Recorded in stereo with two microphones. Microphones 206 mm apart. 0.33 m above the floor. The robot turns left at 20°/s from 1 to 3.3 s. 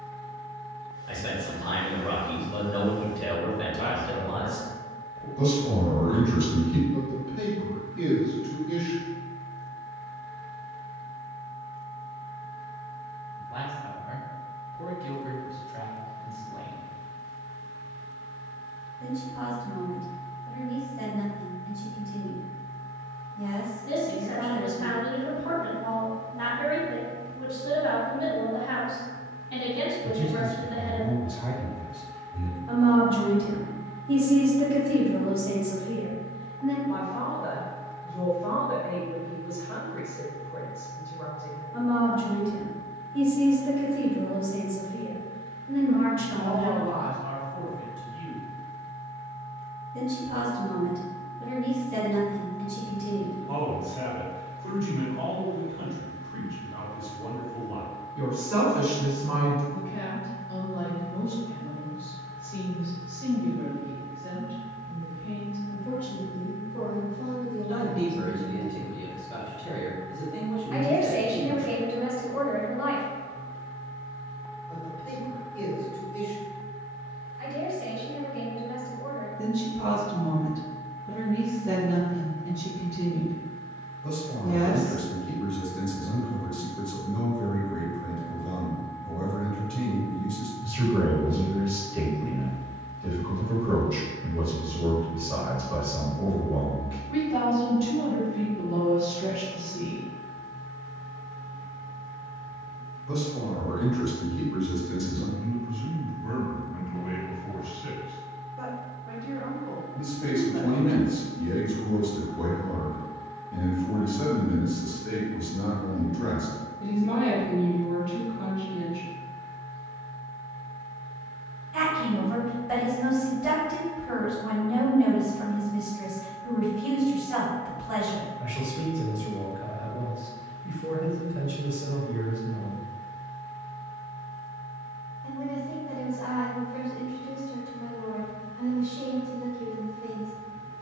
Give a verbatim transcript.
I spent some time in the Rockies, but no one could tell where fantastic was. Well, thus far, interesting. But the paper is to issue. Last summer, poor Gilbert was trapped and slain. Then she paused a moment, but her niece said nothing, and she continued. Yes, This dear father exception was was not. found in an apartment wall, not very thick, which stood about the middle of the house, and against The which it distance rested the head between of a Holmes' hiding place and the A mob joined him. He seized the Cathedral of Saint Sophia, and then My father, your father ate when he was hungry, said the prince, interrupting her. a mob joined him. He seized the Cathedral of Saint Sophia, and then marched on All our Pemberton. lives are forfeit to you. Then she paused a moment, but her niece said nothing, and she continued. On Sabbath, clergymen all over the country preach about this wonderful light. Your selfishness, my d- The cat, unlike most animals, seems singularly exempt from the pains of... Unfortunately, for I will follow the Diving electric deeper into the antiquity of the Scottish Terrier is a thing which I we dare today say she never ignore. gave a domestic order in her life. But the paper is to issue. I dare say she never gave a domestic order in... Then she paused a moment, but her niece said nothing, and she continued. Thus far, Yes? interesting. Heat resistance has uncovered secrets of no very great practical value. However entertaining, the uses... Mister Gray wasn't very stately now, difficult of approach, and was absorbed besides by some overwhelming... three thousand two hundred feet below us stretched the sea. Thus far, interesting. Heat resistance has... un- And the presumed burner went away before six. But, my dear uncle... In the space of twenty minutes, the eggs were roasted quite hard. And in forty-seven minutes, the steak was not only dressed... It is my opinion you are too conscientious. Pat came over, but his most seductive purrs won no notice from his mistress, who refused herself the pleasure. I shall speak to Mister Walcott at once, before his intention to settle here is known. And when I think that it was I who first introduced her to my lord, I am ashamed to look you in the face.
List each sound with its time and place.
1.1 s a man speaking: 20° left (ahead or behind), 0.9 m; by 4.6 s centre (ahead or behind), 0.9 m
3.6 s a man speaking: 35° left (ahead or behind), 1.5 m
5.4 s a man speaking: 40° right (ahead or behind), 2.0 m
6.9 s a man speaking: 50° right (ahead or behind), 1.6 m
13.4 s a man speaking: 35° right (ahead or behind), 1.9 m
19.0 s a woman speaking: 10° right (ahead or behind), 1.4 m
23.9 s a woman speaking: 20° left (ahead or behind), 1.9 m
30.0 s a man speaking: 5° right (ahead or behind), 1.8 m
32.7 s a woman speaking: 25° right (ahead or behind), 0.9 m
36.9 s a man speaking: 10° left (ahead or behind), 1.0 m
41.7 s a woman speaking: 25° right (ahead or behind), 1.1 m
46.4 s a man speaking: 40° right (ahead or behind), 1.9 m
49.9 s a woman speaking: 45° right (ahead or behind), 2.0 m
53.5 s a man speaking: 30° right (ahead or behind), 1.7 m
58.1 s a woman speaking: 10° right (ahead or behind), 1.1 m
59.7 s a woman speaking: 10° left (ahead or behind), 1.1 m
65.7 s a woman speaking: 10° left (ahead or behind), 1.2 m
67.6 s a man speaking: 35° left (ahead or behind), 1.4 m
70.7 s a woman speaking: 10° right (ahead or behind), 1.7 m
74.7 s a man speaking: 10° left (ahead or behind), 1.9 m
77.4 s a woman speaking: 40° right (ahead or behind), 1.7 m
79.4 s a woman speaking: 15° right (ahead or behind), 1.5 m
84.0 s a man speaking: 5° left (ahead or behind), 1.1 m
90.6 s a man speaking: 25° right (ahead or behind), 1.2 m
97.1 s a woman speaking: 35° right (ahead or behind), 1.9 m
103.1 s a man speaking: centre (ahead or behind), 0.9 m
105.4 s a man speaking: 10° right (ahead or behind), 1.8 m
108.6 s a woman speaking: 45° right (ahead or behind), 1.2 m
110.0 s a man speaking: 10° left (ahead or behind), 0.8 m
116.8 s a woman speaking: 25° left (ahead or behind), 1.7 m
121.7 s a woman speaking: 5° right (ahead or behind), 1.8 m
128.4 s a man speaking: 10° right (ahead or behind), 0.9 m
135.2 s a woman speaking: 10° right (ahead or behind), 1.0 m